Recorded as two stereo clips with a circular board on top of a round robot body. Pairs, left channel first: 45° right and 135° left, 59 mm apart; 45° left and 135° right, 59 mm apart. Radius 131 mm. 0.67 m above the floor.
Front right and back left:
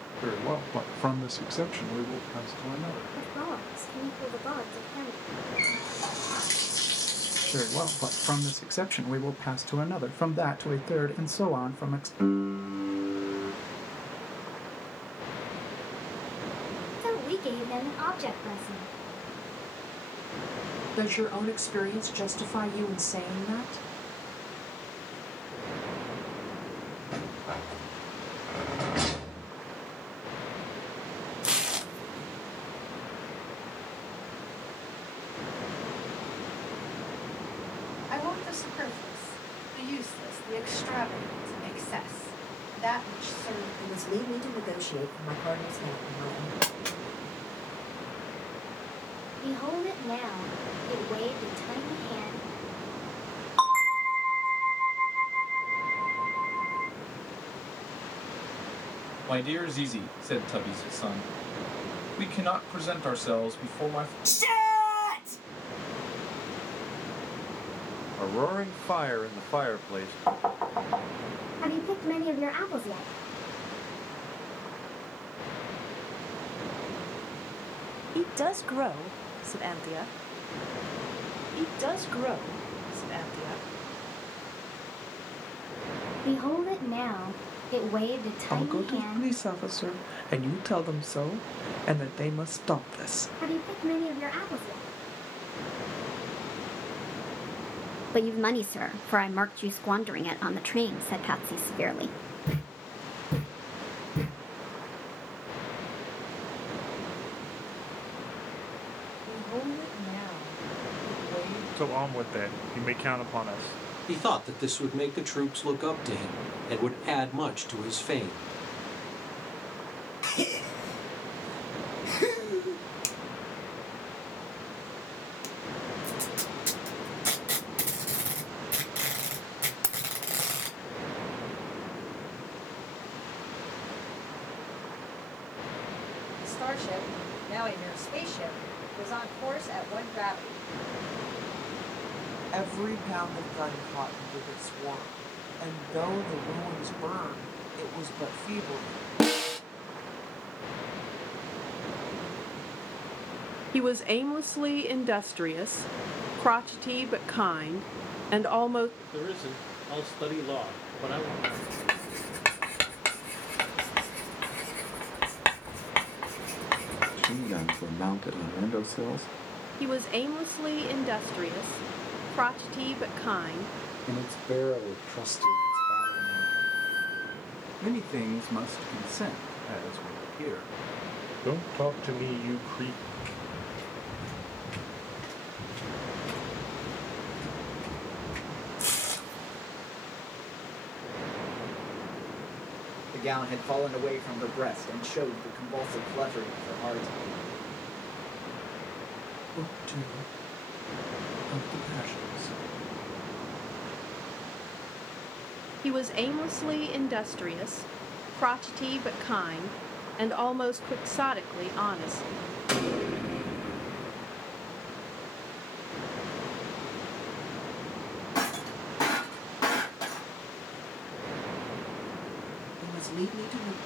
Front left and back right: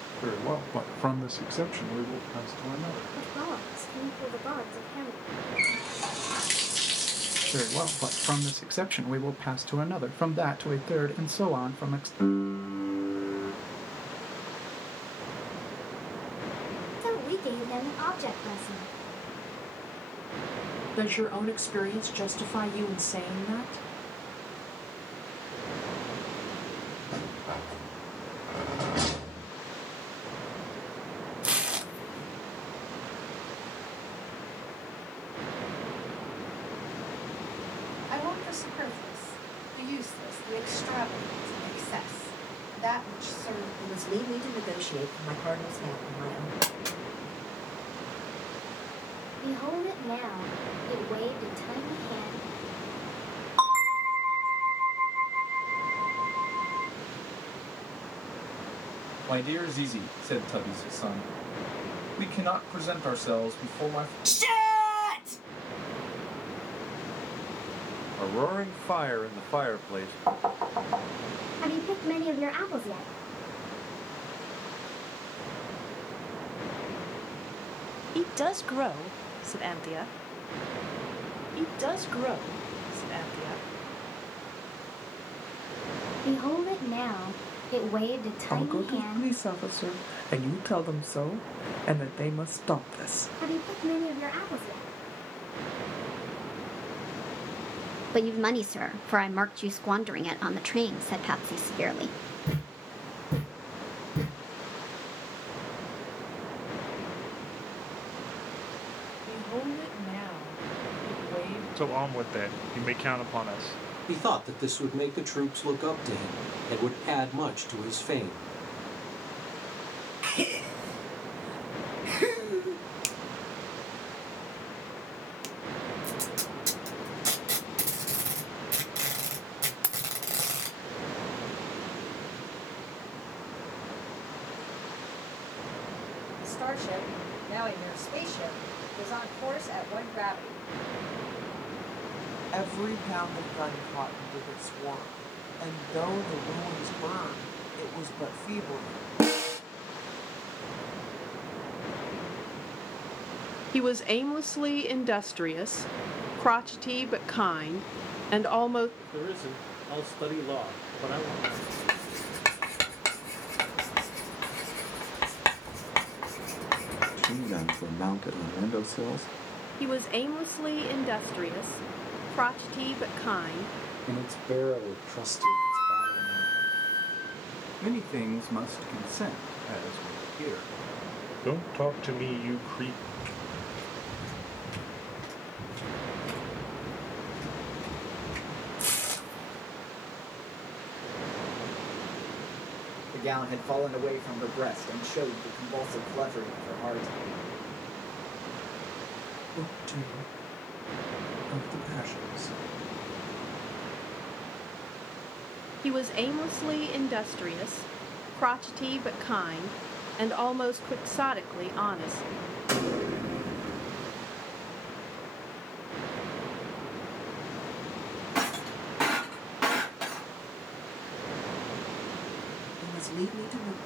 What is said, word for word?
Very well, but from this exception we will pass to another. Of gods, can equal the gods of heaven. Very well, but from this exception we will pass to another, from that to a third, and so on from ex- So we gave them an object lesson. Does your own experience justify you in saying that? The superfluous, the useless, the extravagant, excess, that which serves. You must leave me to negotiate for my cardinal's hand and my own. Behold it now. It waved a tiny hand. My dear Zizi, said Tubby's son, we cannot present ourselves before my... Shit! A roaring fire in the fireplace. Have you picked many of your apples yet? It does grow, said Anthea. It does grow, said Anthea. Behold it now. It waved a tiny hand. I'll go to the police officer, and you tell them so, and that they must stop this. Have you picked many of your apples yet? But you've money, sir, for I marked you squandering it on the train, said Patsy severely. Behold it now. So on with it. You may count upon us. He thought that this would make the troops look up to him and would add much to his fame. Starship, now a mere spaceship, is on course at one gravity. Every pound of gun cotton did its work, and though the ruins burned, it was but feebly. He was aimlessly industrious, crotchety but kind, and almost... If there isn't, I'll study law, but I won't. Machine guns were mounted on windowsills. He was aimlessly industrious, crotchety but kind, and its barrel trusted its battleman. Many things must consent, as will appear. Don't talk to me, you creep. The gown had fallen away from her breast and showed the convulsive fluttering of her heart. Book two of the Passions. He was aimlessly industrious, crotchety but kind, and almost quixotically honest. You must leave me to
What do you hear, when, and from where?
0.2 s a man speaking: 25° left, 1.0 m; by 3.1 s 150° right, 1.8 m
3.2 s a woman speaking: 90° right, 1.7 m
5.6 s a running tap: 45° right, 0.8 m
7.5 s a man speaking: 75° right, 0.8 m
12.2 s a piano: 75° left, 1.4 m
17.0 s a woman speaking: 70° left, 1.4 m
21.0 s a woman speaking: 5° right, 1.2 m
27.1 s a rattle: 145° right, 0.5 m
31.4 s tearing paper: 170° right, 0.9 m
38.1 s a woman speaking: 115° right, 2.5 m
43.8 s a woman speaking: 65° right, 1.3 m
46.6 s crumpling: 115° right, 0.5 m
49.4 s a woman speaking: 140° right, 1.8 m
53.6 s a bell: 120° right, 1.5 m
59.3 s a man speaking: 145° right, 2.5 m
64.2 s a shout: 55° right, 1.5 m
68.2 s a man speaking: 5° left, 0.7 m
70.3 s knocking: 140° right, 1.1 m
71.6 s a woman speaking: 70° right, 1.1 m
78.2 s a woman speaking: 150° left, 0.5 m
81.6 s a woman speaking: straight behind, 0.9 m
86.2 s a woman speaking: 5° right, 1.1 m
88.5 s a woman speaking: 25° left, 0.9 m
93.4 s a woman speaking: 155° right, 2 m
98.1 s a woman speaking: 70° right, 0.6 m
102.5 s a thud: 110° right, 1.8 m
109.3 s a woman speaking: 35° right, 1.6 m
111.8 s a man speaking: 165° left, 0.5 m
114.1 s a man speaking: 140° right, 1.3 m
120.2 s a gasp: 70° right, 0.6 m
123.0 s a finger snap: 45° right, 0.9 m
126.0 s tape being pulled: 165° right, 1.1 m
129.8 s keys jangling: 170° left, 0.6 m
136.4 s a woman speaking: 150° right, 1.9 m
142.5 s a woman speaking: 90° left, 0.8 m
149.2 s a snare drum: 130° right, 0.9 m
153.7 s a woman speaking: 105° left, 0.6 m
159.0 s a man speaking: 155° right, 0.9 m
161.4 s writing: 10° left, 1.0 m
167.2 s a man speaking: 5° left, 0.8 m
169.8 s a woman speaking: 90° left, 0.6 m
174.1 s a man speaking: 105° right, 1.8 m
175.4 s a flute: 50° right, 0.5 m
177.8 s a man speaking: straight behind, 1.2 m
181.4 s a man speaking: 140° left, 0.7 m
183.0 s footsteps: 85° left, 0.8 m; by 188.7 s 115° right, 2.5 m
188.8 s tearing paper: 10° right, 1.2 m
193.1 s a man speaking: 120° right, 2 m
199.6 s a man speaking: 105° right, 1.7 m
205.8 s a woman speaking: 175° right, 0.6 m
212.7 s an explosion: 150° right, 1.7 m
218.3 s breaking glass: 50° right, 1.1 m
222.8 s a woman speaking: 15° left, 1.5 m